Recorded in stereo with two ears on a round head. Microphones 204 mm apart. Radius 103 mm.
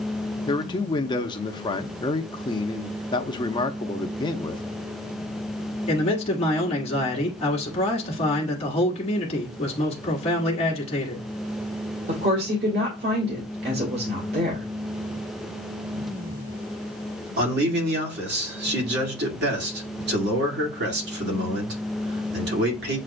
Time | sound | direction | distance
0.5 | a man speaking | 20° left (ahead or behind) | 0.6 m
5.9 | a man speaking | 30° left (ahead or behind) | 1.4 m
12.1 | a woman speaking | 50° right (ahead or behind) | 1.5 m
17.4 | a man speaking | 50° right (ahead or behind) | 1.8 m